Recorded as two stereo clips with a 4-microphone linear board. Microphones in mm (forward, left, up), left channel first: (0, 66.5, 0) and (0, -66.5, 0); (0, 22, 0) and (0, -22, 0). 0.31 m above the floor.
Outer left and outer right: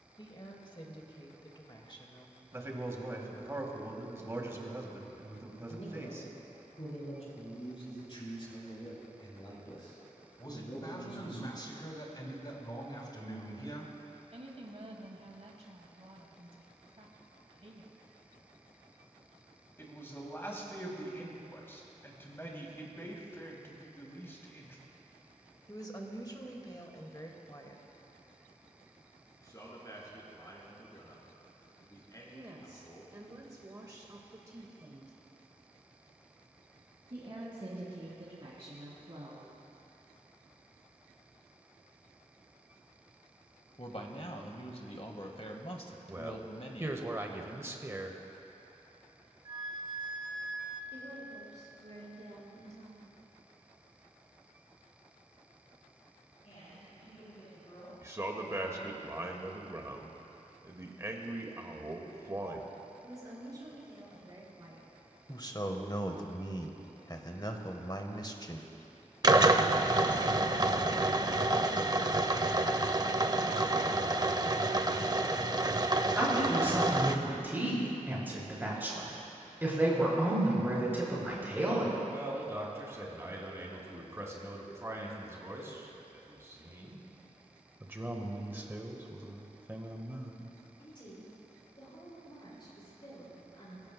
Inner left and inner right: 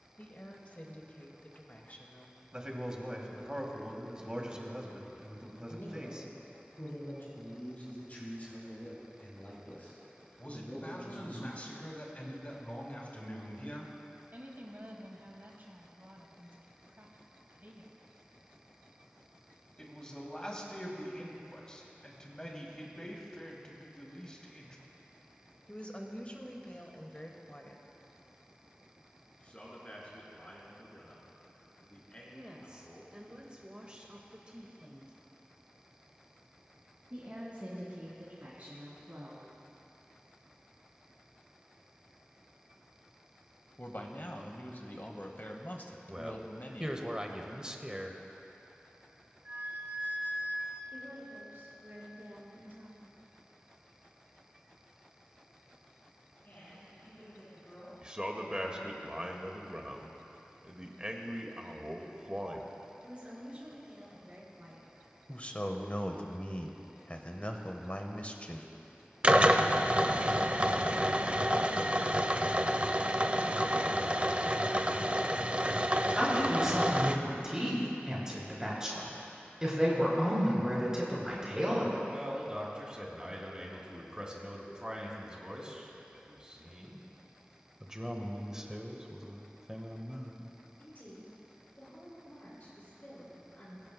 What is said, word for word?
The Arabs indicate the direction of Leffingwell's wife, a powerful woman as large as her husband and with a pleasant face. Pretty much used to treat her and like this. Was it Nobody about a used massacre that ended that long afternoon here? Anything other than direction of blood and decapitation. It was the last day of the inquest, and to many it bade fair to be the least interesting. He was unusually pale and very quiet. So the basket lying on the ground, the egg in the Yes, bowl. and let's wash off the tea paint. The Arabs indicate the direction of flow. For by now news of the Auber affair must have Well, thrilled many. here's where I give him a scare. The auditors read that in time. He saw the basket lying on the ground, and the angry owl flying. He was unusually pale and very quiet. Whoso knoweth me hath enough of my mischief. "I'll give you something with my teeth," answered the bachelor, "if they were only where the tip of my tail is." Well, Doctor, said Knight, unable to repress a note of triumph in his voice, "it would seem." A drum in these tales was a thing unknown. Indeed, the whole of March is filled with unaccustomed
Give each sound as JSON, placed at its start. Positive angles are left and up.
{"t": 0.2, "sound": "a woman speaking", "side_deg": 40, "distance_m": 1.4}
{"t": 2.5, "sound": "a man speaking", "side_deg": -20, "distance_m": 1.8}
{"t": 5.7, "sound": "a man speaking", "side_deg": 55, "distance_m": 3.5}
{"t": 7.4, "sound": "a man speaking", "side_deg": 40, "distance_m": 3.5}
{"t": 10.4, "sound": "a man speaking", "side_deg": 35, "distance_m": 2.5}
{"t": 14.3, "sound": "a woman speaking", "side_deg": -50, "distance_m": 1.5}
{"t": 19.8, "sound": "a man speaking", "side_deg": 20, "distance_m": 1.9}
{"t": 25.7, "sound": "a woman speaking", "side_deg": 30, "distance_m": 1.3}
{"t": 29.4, "sound": "a man speaking", "side_deg": 30, "distance_m": 3.5}
{"t": 32.3, "sound": "a woman speaking", "side_deg": -25, "distance_m": 1.2}
{"t": 37.1, "sound": "a woman speaking", "side_deg": -45, "distance_m": 2.5}
{"t": 43.8, "sound": "a man speaking", "side_deg": 50, "distance_m": 1.3}
{"t": 46.1, "sound": "a man speaking", "side_deg": -20, "distance_m": 1.0}
{"t": 49.5, "sound": "a flute", "side_deg": -35, "distance_m": 0.8}
{"t": 50.9, "sound": "a woman speaking", "side_deg": -60, "distance_m": 4.5}
{"t": 56.4, "sound": "a man speaking", "side_deg": 55, "distance_m": 4.0}
{"t": 58.0, "sound": "a man speaking", "side_deg": -20, "distance_m": 1.2}
{"t": 63.0, "sound": "a woman speaking", "side_deg": -30, "distance_m": 4.5}
{"t": 65.3, "sound": "a man speaking", "side_deg": 30, "distance_m": 1.0}
{"t": 69.2, "sound": "a drill", "side_deg": -30, "distance_m": 0.5}
{"t": 76.2, "sound": "a woman speaking", "side_deg": -15, "distance_m": 4.5}
{"t": 82.1, "sound": "a man speaking", "side_deg": -20, "distance_m": 2.5}
{"t": 87.8, "sound": "a man speaking", "side_deg": -15, "distance_m": 1.0}
{"t": 90.8, "sound": "a woman speaking", "side_deg": 40, "distance_m": 5.5}